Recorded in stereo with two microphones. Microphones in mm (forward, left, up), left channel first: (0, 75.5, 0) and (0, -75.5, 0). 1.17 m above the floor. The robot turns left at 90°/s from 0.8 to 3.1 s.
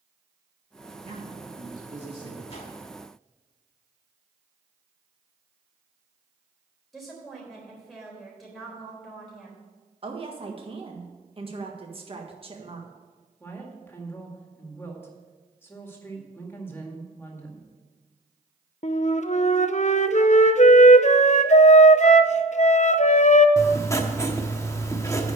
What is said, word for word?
Disappointment and failure did not long daunt him. "Oh, yes, I can," interrupted Striped Chipmunk. Wyatt, Pendrell, and Wilt, Searle Street, Lincoln's Inn, London.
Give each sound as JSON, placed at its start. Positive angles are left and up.
{"t": 1.1, "sound": "a man speaking", "azimuth_deg": -45, "distance_m": 2.5}
{"t": 2.5, "sound": "a whoosh", "side_deg": 35, "distance_m": 1.6}
{"t": 6.9, "sound": "a woman speaking", "side_deg": 0, "distance_m": 4.0}
{"t": 10.0, "sound": "a woman speaking", "side_deg": -40, "distance_m": 1.6}
{"t": 13.4, "sound": "a woman speaking", "side_deg": 15, "distance_m": 1.8}
{"t": 18.8, "sound": "a flute", "side_deg": 50, "distance_m": 0.6}
{"t": 23.6, "sound": "writing", "side_deg": 20, "distance_m": 0.9}